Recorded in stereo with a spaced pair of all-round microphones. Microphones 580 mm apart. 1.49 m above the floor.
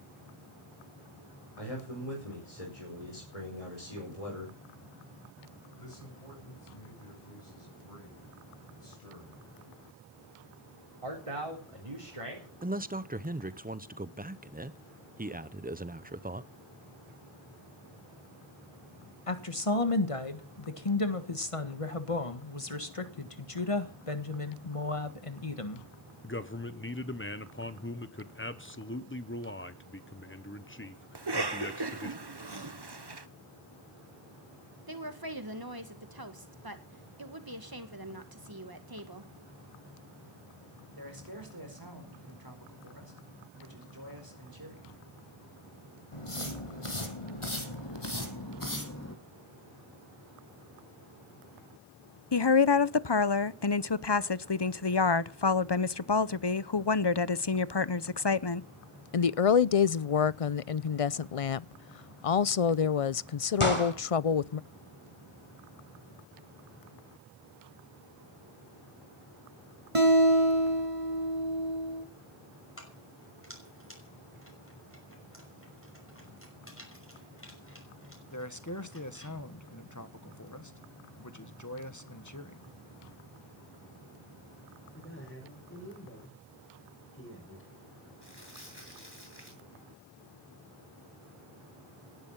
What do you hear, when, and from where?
1.6 s a man speaking: 75° left (ahead or behind), 5.5 m
5.8 s a man speaking: 90° left, 8.5 m
11.0 s a man speaking: 65° right (ahead or behind), 3.5 m
12.6 s a man speaking: 15° right (ahead or behind), 0.8 m
19.3 s a woman speaking: 65° left (ahead or behind), 1.7 m
26.2 s a man speaking: 20° left (ahead or behind), 1.1 m
31.1 s a cough: 45° right (ahead or behind), 1.2 m
34.9 s a woman speaking: 40° right (ahead or behind), 2.0 m
41.0 s a man speaking: 35° right (ahead or behind), 5 m
46.1 s footsteps: 60° left (ahead or behind), 3 m; by 49.1 s 25° left (ahead or behind), 3 m
52.3 s a woman speaking: 45° left (ahead or behind), 0.8 m
59.1 s a woman speaking: 70° left (ahead or behind), 0.7 m
63.6 s a gunshot: 55° left (ahead or behind), 3.5 m
70.0 s a guitar: 65° right (ahead or behind), 4 m
72.8 s keys jangling: 20° left (ahead or behind), 5.5 m
78.3 s a man speaking: 30° left (ahead or behind), 1.5 m
84.9 s a man speaking: 20° left (ahead or behind), 6 m
88.2 s crumpling: 40° left (ahead or behind), 7.5 m